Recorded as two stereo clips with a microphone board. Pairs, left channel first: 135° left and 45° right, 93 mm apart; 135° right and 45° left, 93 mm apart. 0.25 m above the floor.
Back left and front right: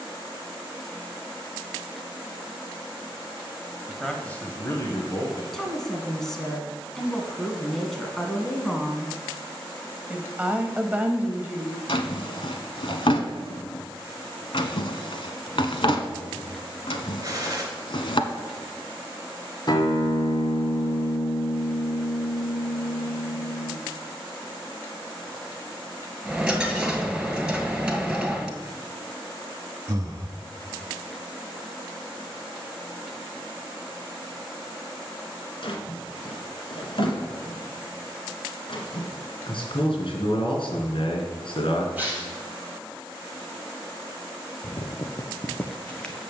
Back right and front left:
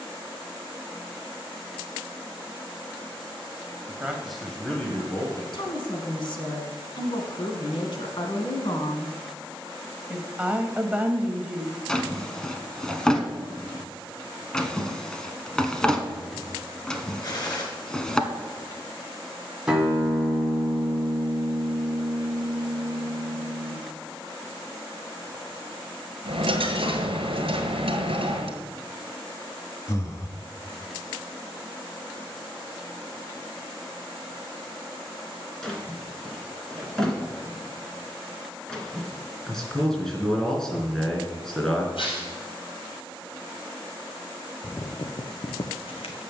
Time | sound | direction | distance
3.9 | a man speaking | 40° left | 1.1 m
5.5 | a woman speaking | 140° right | 1.8 m
10.1 | a woman speaking | 5° right | 0.9 m
11.9 | a drawer | 145° left | 0.8 m
17.2 | a gunshot | 95° right | 3.5 m
19.7 | a guitar | 130° left | 2 m
26.2 | a dropped coin | 35° left | 1.3 m
29.9 | breathing | 90° right | 1.3 m
35.6 | a drawer | 140° left | 1.8 m
39.5 | a man speaking | 145° left | 4 m
42.0 | tearing paper | 115° right | 3.5 m
44.6 | footsteps | 165° left | 0.7 m